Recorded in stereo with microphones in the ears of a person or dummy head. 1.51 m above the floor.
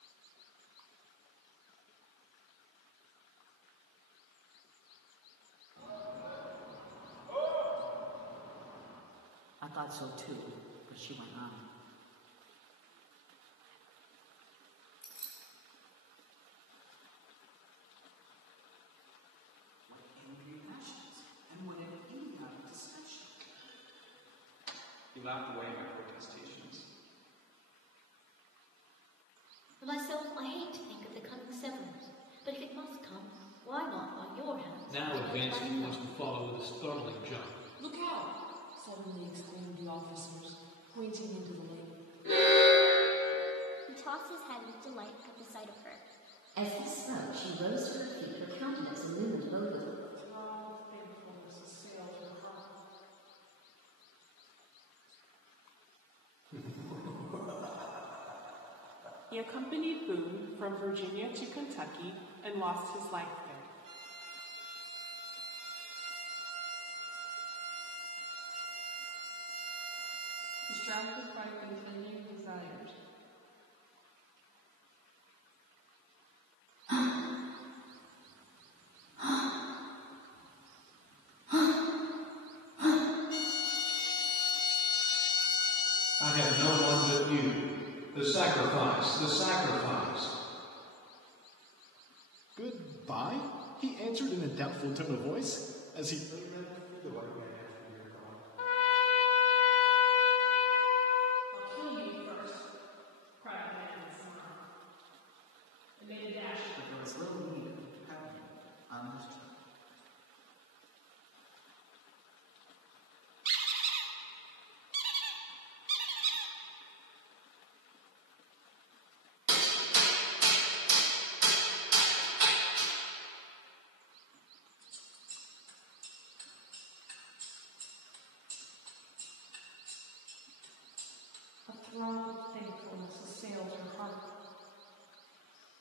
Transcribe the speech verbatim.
I thought so too, but she went on. What angry passions, and what an idiotic deception. You laughed away my protestations. For myself, I hate to think of the coming severance, but if it must come, why not on your hands? Now advancing must follow with a startling jump. Look out! Suddenly exclaimed the officers, pointing into the lake. He tossed his head with delight at the sight of her. As he spoke, she rose to her feet, her countenance illumined both of them. Tall influence assailed her heart. He accompanied Boone from Virginia to Kentucky and lost his life there. Distracted by continued desires. I have no one but you. The sacrifice, the sacrifice. Goodbye? He answered in a doubtful tone of voice as he... A throb of thankfulness assailed her heart.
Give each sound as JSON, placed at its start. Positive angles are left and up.
{"t": 5.8, "sound": "a shout", "side_deg": -55, "distance_m": 3.5}
{"t": 9.6, "sound": "a man speaking", "side_deg": -65, "distance_m": 1.1}
{"t": 15.0, "sound": "keys jangling", "side_deg": 5, "distance_m": 2.5}
{"t": 19.9, "sound": "a man speaking", "side_deg": -80, "distance_m": 1.9}
{"t": 23.4, "sound": "a clunk", "side_deg": -50, "distance_m": 1.4}
{"t": 25.1, "sound": "a man speaking", "side_deg": -45, "distance_m": 2.5}
{"t": 29.8, "sound": "a woman speaking", "side_deg": -5, "distance_m": 1.4}
{"t": 34.9, "sound": "a man speaking", "side_deg": 5, "distance_m": 1.9}
{"t": 37.8, "sound": "a woman speaking", "side_deg": -40, "distance_m": 1.7}
{"t": 42.2, "sound": "an alarm", "side_deg": -35, "distance_m": 1.7}
{"t": 43.9, "sound": "a woman speaking", "side_deg": 10, "distance_m": 0.7}
{"t": 46.6, "sound": "a woman speaking", "side_deg": -75, "distance_m": 1.2}
{"t": 50.0, "sound": "a woman speaking", "side_deg": -75, "distance_m": 4.0}
{"t": 56.5, "sound": "laughter", "side_deg": -15, "distance_m": 1.7}
{"t": 59.3, "sound": "a woman speaking", "side_deg": -10, "distance_m": 0.9}
{"t": 63.9, "sound": "a violin", "side_deg": -40, "distance_m": 1.2}
{"t": 70.7, "sound": "a woman speaking", "side_deg": -30, "distance_m": 1.2}
{"t": 76.9, "sound": "a gasp", "side_deg": -40, "distance_m": 2.0}
{"t": 83.3, "sound": "a violin", "side_deg": 20, "distance_m": 0.5}
{"t": 86.2, "sound": "a man speaking", "side_deg": -5, "distance_m": 2.0}
{"t": 92.6, "sound": "a man speaking", "side_deg": -5, "distance_m": 0.7}
{"t": 96.3, "sound": "a man speaking", "side_deg": -40, "distance_m": 3.5}
{"t": 98.6, "sound": "a trumpet", "side_deg": 35, "distance_m": 0.5}
{"t": 101.5, "sound": "a woman speaking", "side_deg": -60, "distance_m": 3.5}
{"t": 106.8, "sound": "a man speaking", "side_deg": -70, "distance_m": 3.0}
{"t": 113.5, "sound": "a squeak", "side_deg": -45, "distance_m": 0.6}
{"t": 119.5, "sound": "hammering", "side_deg": -75, "distance_m": 1.5}
{"t": 124.8, "sound": "scissors", "side_deg": -35, "distance_m": 1.7}
{"t": 131.7, "sound": "a woman speaking", "side_deg": -55, "distance_m": 1.4}